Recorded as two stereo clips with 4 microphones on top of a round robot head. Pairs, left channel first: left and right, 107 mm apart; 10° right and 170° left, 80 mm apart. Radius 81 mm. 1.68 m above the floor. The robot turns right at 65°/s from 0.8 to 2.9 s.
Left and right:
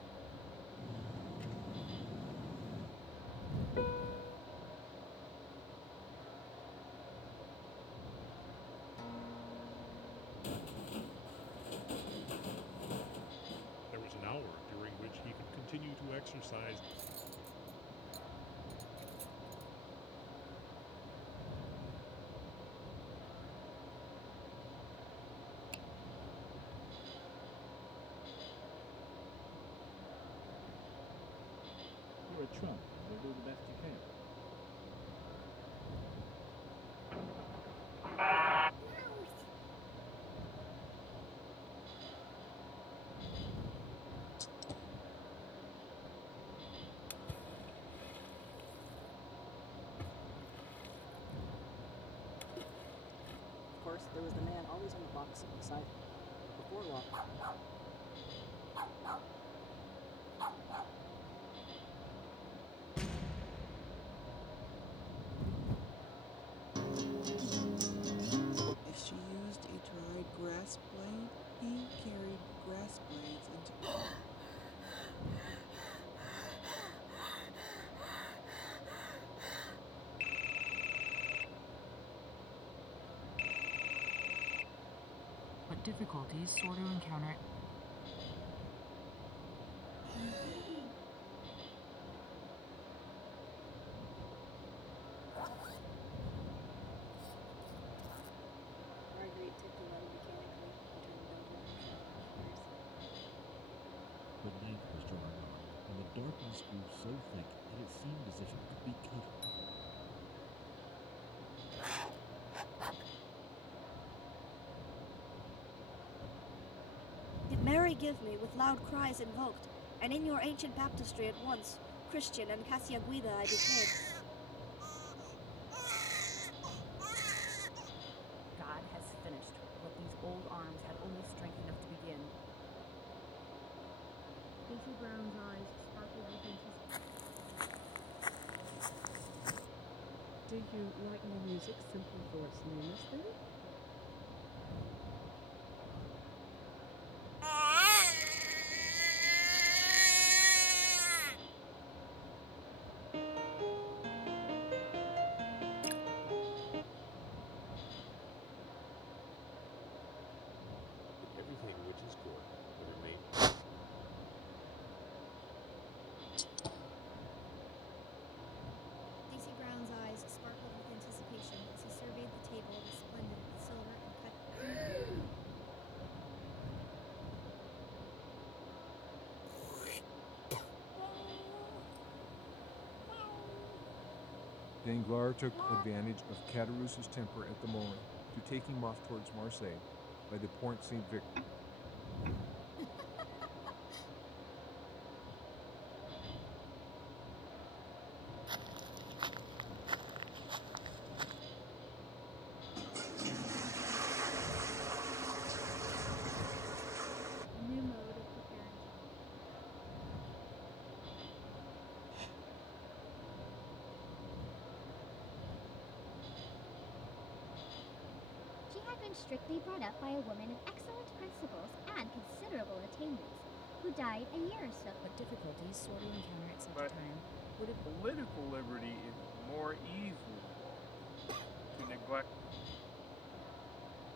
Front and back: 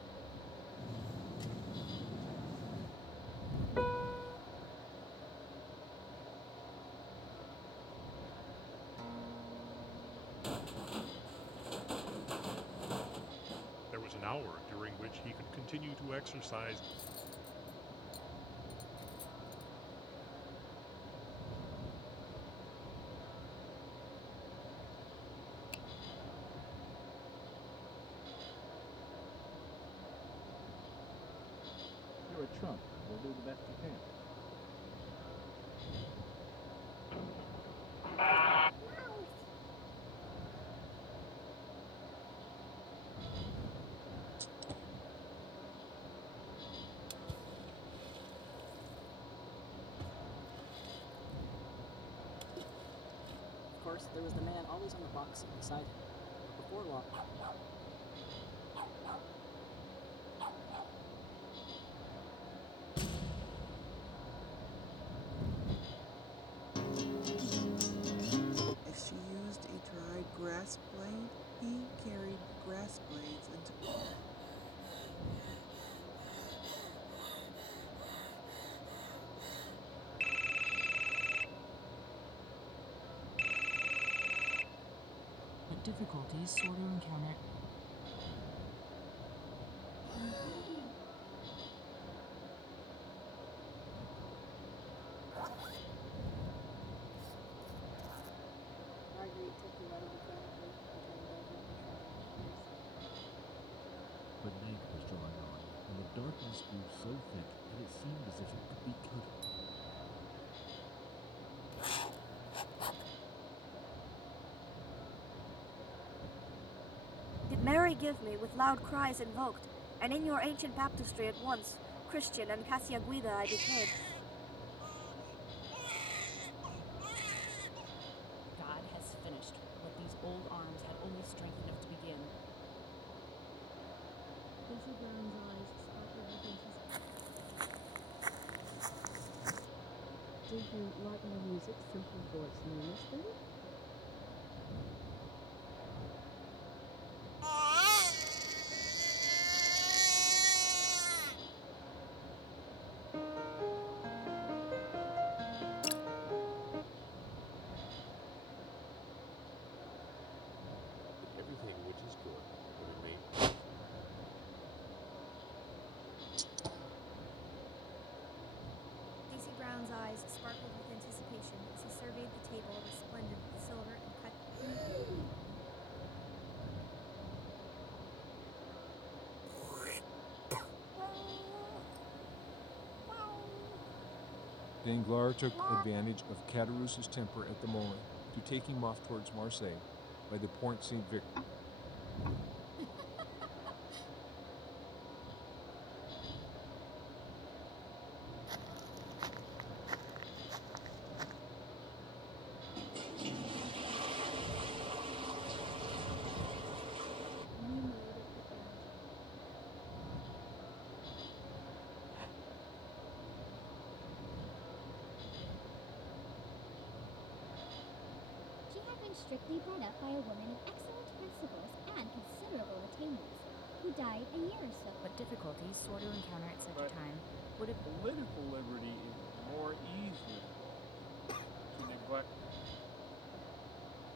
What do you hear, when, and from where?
3.8 s a piano: 75° left
9.0 s a guitar: 140° left
10.4 s a rattle: 90° left
13.9 s a man speaking: 90° left
16.9 s cutlery clinking: 50° right
25.7 s a finger snap: 40° right
32.3 s a man speaking: 100° right
37.1 s a squeak: 10° right
38.8 s a child speaking: 100° right
44.4 s a gunshot: 135° left
47.1 s a splash: 160° left
53.7 s a man speaking: 20° left
57.1 s a dog barking: 145° right
63.0 s an explosion: 5° left
66.8 s a guitar: 35° right
68.8 s a woman speaking: 120° left
73.8 s breathing: 170° right
80.2 s a phone ringing: 75° left
85.7 s a woman speaking: 170° right
90.0 s breathing: 55° right
95.3 s a zipper: 135° left
99.1 s a woman speaking: 80° right
104.4 s a man speaking: 50° right
109.4 s a bicycle bell: 165° left
111.7 s writing: 10° right
117.5 s a woman speaking: 110° left
123.4 s a baby crying: 140° right
128.6 s a woman speaking: 15° right
134.7 s a woman speaking: 170° right
136.9 s footsteps: 140° left; by 139.7 s 135° left
140.5 s a woman speaking: 75° right
147.4 s a baby crying: 160° right
153.1 s a piano: 120° right
155.8 s dripping: 15° right
161.2 s a man speaking: 140° left
163.3 s a whoosh: 145° right
166.4 s a gunshot: 135° left
169.3 s a woman speaking: 110° left
174.5 s breathing: 170° right
179.5 s throat clearing: 115° left
181.0 s a cat meowing: 120° left
184.8 s a man speaking: 20° left
191.3 s ticking: 60° right
192.8 s a giggle: 145° left
198.5 s footsteps: 135° right
202.8 s a toilet flushing: 150° right
207.6 s a woman speaking: 170° right
212.1 s a whoosh: 115° right
218.7 s a woman speaking: 170° left
225.0 s a woman speaking: 60° left
226.8 s a man speaking: 165° left
231.3 s a cough: 40° right